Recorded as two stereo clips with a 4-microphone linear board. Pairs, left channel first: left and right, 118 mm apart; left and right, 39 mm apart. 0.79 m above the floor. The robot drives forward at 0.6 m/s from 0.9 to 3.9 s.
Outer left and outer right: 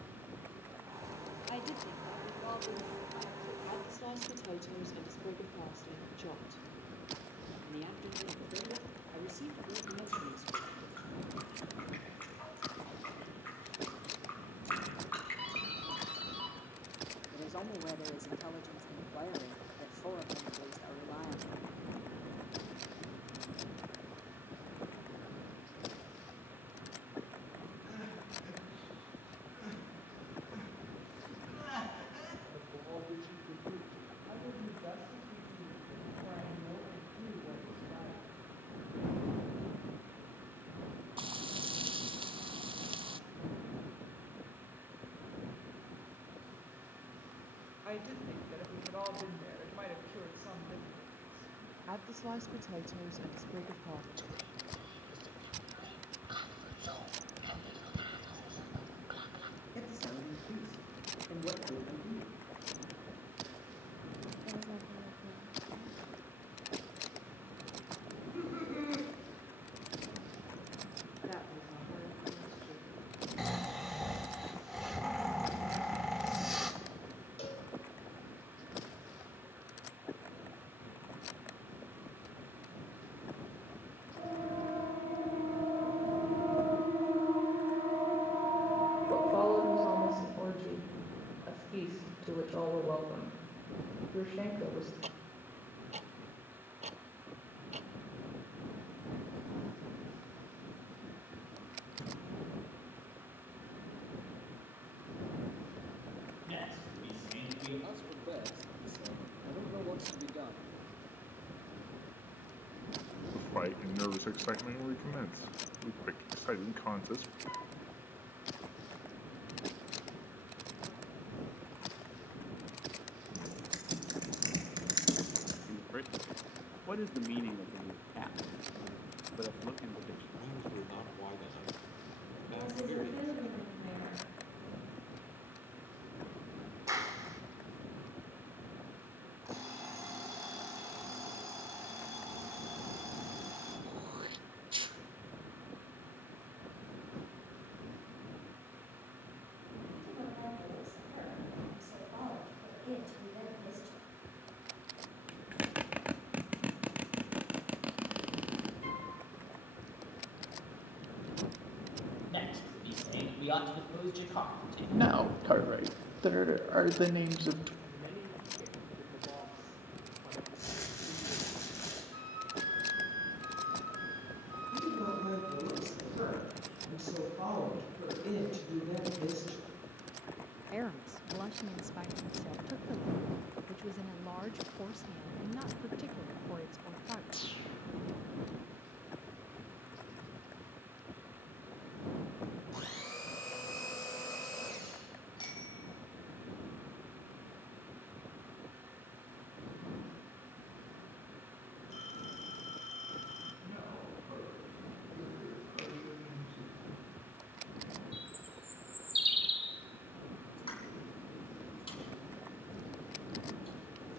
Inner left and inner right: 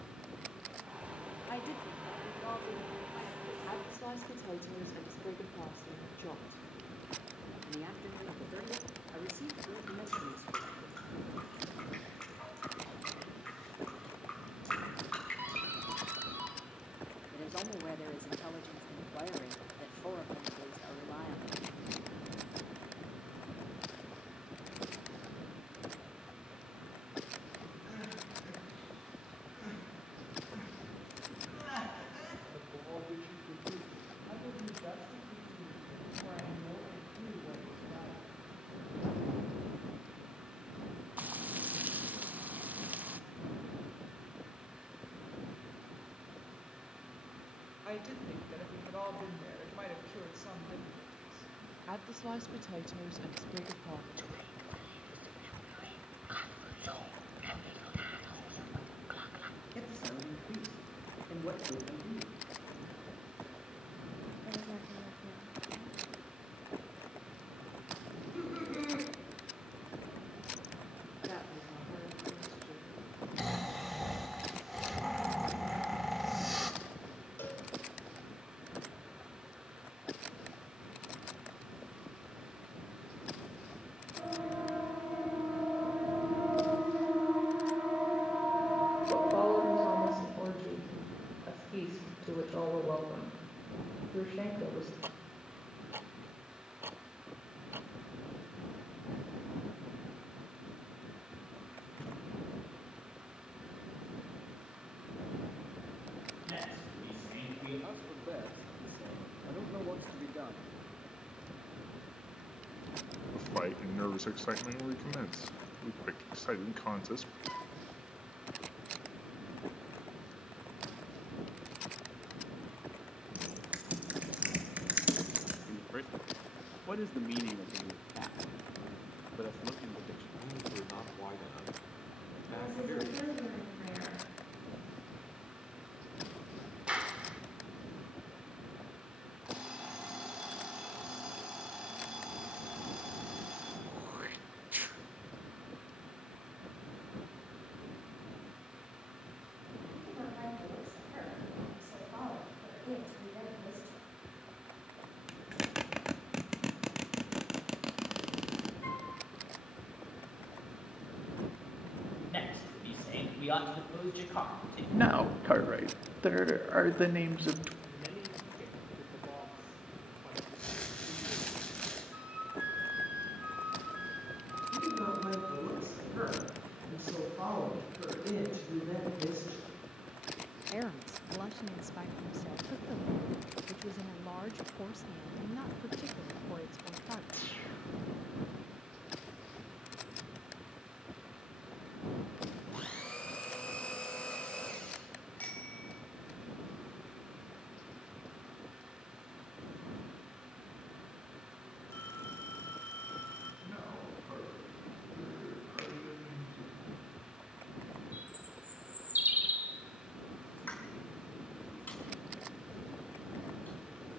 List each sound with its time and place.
1.5 s a woman speaking: 60° left (ahead or behind), 1.3 m; by 3.6 s 35° left (ahead or behind), 2 m
3.7 s a woman speaking: 65° left (ahead or behind), 2 m
7.7 s a man speaking: 75° right (ahead or behind), 1.7 m
9.9 s a running tap: 15° left (ahead or behind), 5.5 m
15.4 s a doorbell: 65° right (ahead or behind), 4 m
17.3 s a woman speaking: 30° left (ahead or behind), 1.3 m
27.8 s crying: 5° right (ahead or behind), 8.5 m
32.4 s a man speaking: 40° right (ahead or behind), 3 m
34.3 s a woman speaking: 30° right (ahead or behind), 5 m
41.2 s frying: 50° right (ahead or behind), 0.6 m
47.9 s a woman speaking: 15° right (ahead or behind), 3.5 m
51.9 s a woman speaking: 25° right (ahead or behind), 0.7 m
54.2 s whispering: 40° right (ahead or behind), 0.7 m
59.8 s a man speaking: 25° left (ahead or behind), 1.9 m
64.5 s a woman speaking: 45° right (ahead or behind), 1.2 m
68.1 s laughter: 20° right (ahead or behind), 8.5 m
71.3 s a woman speaking: 15° left (ahead or behind), 2.5 m
73.4 s snoring: 5° right (ahead or behind), 1.9 m
77.4 s a cowbell: 60° left (ahead or behind), 2.5 m
84.2 s a siren: 85° right, 9.5 m; by 90.1 s 80° right, 16.5 m
89.1 s a woman speaking: 5° left (ahead or behind), 3.5 m
95.0 s ticking: 75° right (ahead or behind), 0.5 m
102.0 s a thud: 30° left (ahead or behind), 8 m
106.5 s a man speaking: 85° right, 7 m
107.8 s a man speaking: 50° right (ahead or behind), 1.7 m
113.3 s a man speaking: 15° left (ahead or behind), 0.9 m
117.5 s a flute: 20° left (ahead or behind), 0.6 m
123.3 s typing on a keyboard: 40° right (ahead or behind), 1.6 m
125.7 s a man speaking: 15° left (ahead or behind), 1.2 m
130.4 s a man speaking: 75° left (ahead or behind), 2.5 m
132.5 s a woman speaking: 55° right (ahead or behind), 9.5 m
136.9 s a clap: 25° right (ahead or behind), 2.5 m
139.4 s an alarm clock: 25° right (ahead or behind), 5 m
143.8 s throat clearing: 45° right (ahead or behind), 0.5 m
149.9 s a woman speaking: 65° right (ahead or behind), 7.5 m
155.3 s a zipper: 10° right (ahead or behind), 0.8 m
158.8 s a flute: 75° left (ahead or behind), 2.5 m
162.3 s a man speaking: 40° left (ahead or behind), 5.5 m
164.9 s a man speaking: 45° right (ahead or behind), 1.4 m
167.8 s a woman speaking: 30° right (ahead or behind), 2.5 m
170.6 s crumpling: 25° left (ahead or behind), 5 m
172.1 s a flute: 35° right (ahead or behind), 4 m
174.7 s a woman speaking: 65° right (ahead or behind), 8.5 m
180.7 s a woman speaking: 5° right (ahead or behind), 0.6 m
187.3 s a whoosh: 50° left (ahead or behind), 2.5 m
192.7 s a blender: 35° left (ahead or behind), 8.5 m
195.4 s a bicycle bell: 40° left (ahead or behind), 4.5 m
201.9 s a phone ringing: 75° left (ahead or behind), 2 m
203.6 s a man speaking: 70° right (ahead or behind), 7.5 m
205.8 s a finger snap: 80° right, 3 m
208.1 s a bird: 55° right (ahead or behind), 2 m
210.6 s a pop: 50° left (ahead or behind), 6 m